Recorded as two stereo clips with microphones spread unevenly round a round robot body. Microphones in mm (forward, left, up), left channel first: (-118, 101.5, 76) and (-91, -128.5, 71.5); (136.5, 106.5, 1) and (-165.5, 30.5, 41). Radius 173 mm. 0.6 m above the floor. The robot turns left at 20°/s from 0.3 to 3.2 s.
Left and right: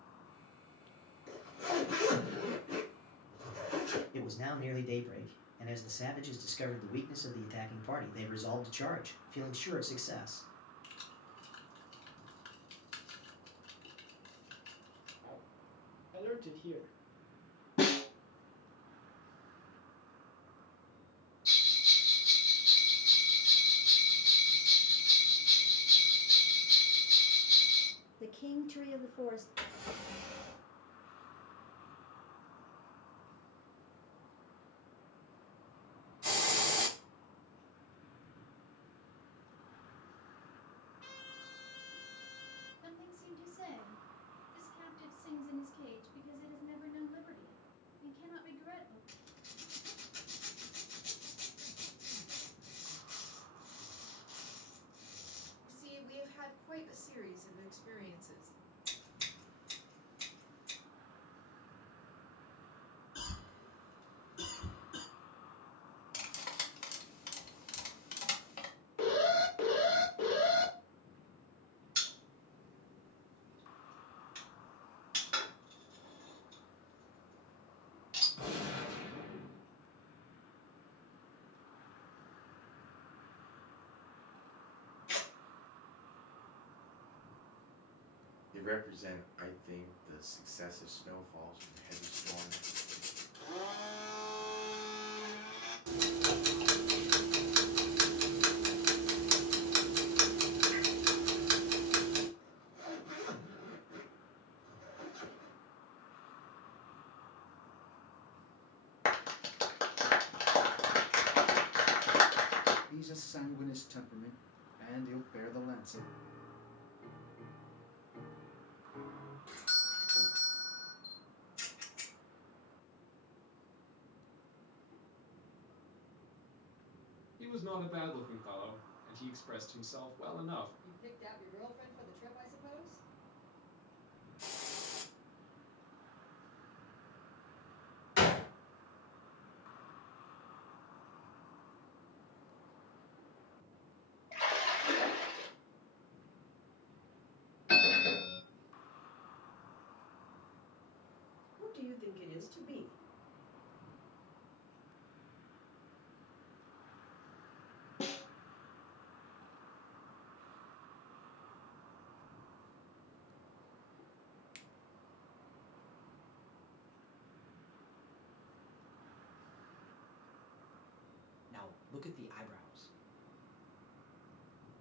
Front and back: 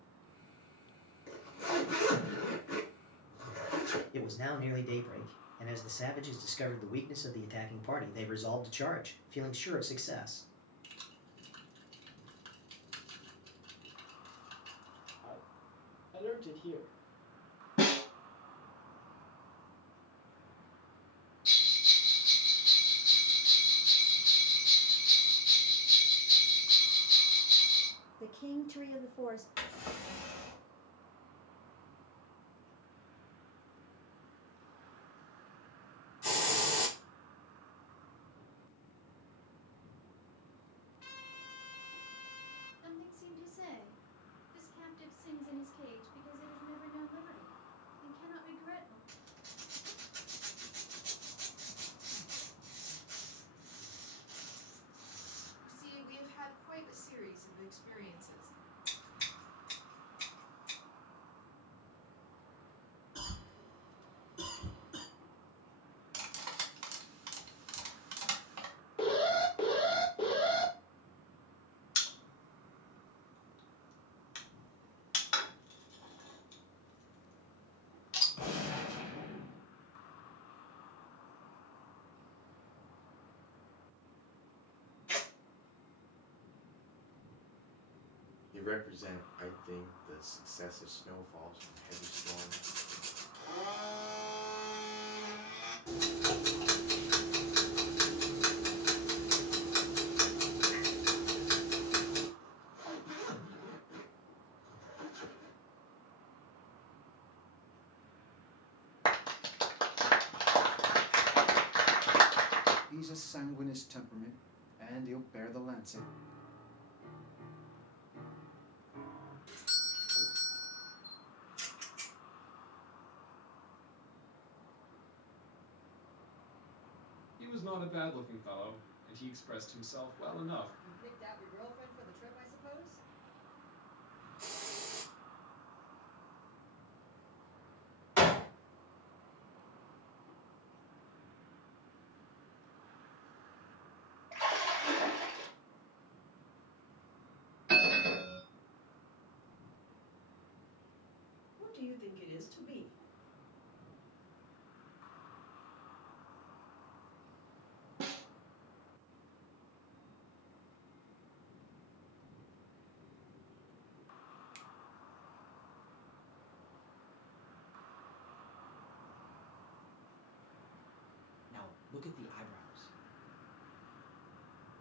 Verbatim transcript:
It was now nearly daybreak, and as the savages discovered the weakness of the attacking party, they resolved to charge, feeling sure of success. I learned it here. The king tree of the forest. Something seemed to say, this captive sings in his cage because it has never known liberty, and cannot regret it. You see, we have had quite a series of experiences. They represent, I think, the successive snowfalls from heavy storms. He's a sanguineous temperament, and he'll bear the lancing. He was not a bad-looking fellow, and he expressed himself well enough. You picked out your girlfriend for the trip, I suppose? What do you think it is to be? Now, look at the eyebrows.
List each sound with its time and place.
1.3 s a zipper: 60° left, 1.9 m; by 4.0 s 20° left, 1.9 m
4.1 s a man speaking: 55° left, 0.9 m
10.8 s keys jangling: 120° left, 1.1 m
15.2 s a man speaking: 45° right, 0.8 m
17.8 s a snare drum: 65° left, 1.1 m
21.4 s a bell: 30° left, 1.0 m
28.2 s a woman speaking: 75° left, 0.7 m
29.6 s a drawer: 10° right, 1.0 m
36.2 s a hiss: 15° right, 1.8 m
41.0 s a trumpet: 45° left, 1.3 m
42.8 s a woman speaking: 50° left, 1.3 m
49.1 s a zipper: 135° left, 1.0 m
55.6 s a woman speaking: 20° left, 1.4 m
58.9 s scissors: 25° right, 1.7 m
63.1 s a cough: 110° left, 1.8 m
66.1 s cutlery clinking: 155° left, 0.8 m
69.0 s an alarm: 85° left, 0.6 m
72.0 s a pop: 20° right, 0.7 m
78.4 s a gunshot: 50° left, 1.1 m
85.1 s tearing paper: 90° left, 1.0 m
88.5 s a man speaking: 45° right, 0.9 m
91.6 s a zipper: 150° left, 0.8 m
93.3 s a blender: 5° left, 1.7 m
95.9 s ticking: 65° right, 0.5 m
102.4 s a zipper: 15° right, 1.7 m
109.0 s a clap: 70° left, 0.7 m
112.9 s a man speaking: 100° left, 0.8 m
115.9 s a piano: 170° left, 1.2 m
119.5 s a doorbell: 155° right, 1.3 m
121.0 s a camera shutter: 125° left, 0.9 m
127.4 s a man speaking: 15° right, 1.1 m
130.8 s a woman speaking: 20° left, 1.5 m
134.4 s a hiss: 130° left, 0.6 m
138.2 s a gunshot: 90° left, 1.5 m
144.3 s a splash: 135° left, 1.4 m
147.7 s a bell: 140° left, 0.8 m
151.6 s a woman speaking: 10° left, 1.7 m
158.0 s a snare drum: 160° left, 0.5 m
164.6 s a finger snap: 165° right, 0.5 m
171.5 s a man speaking: straight ahead, 0.6 m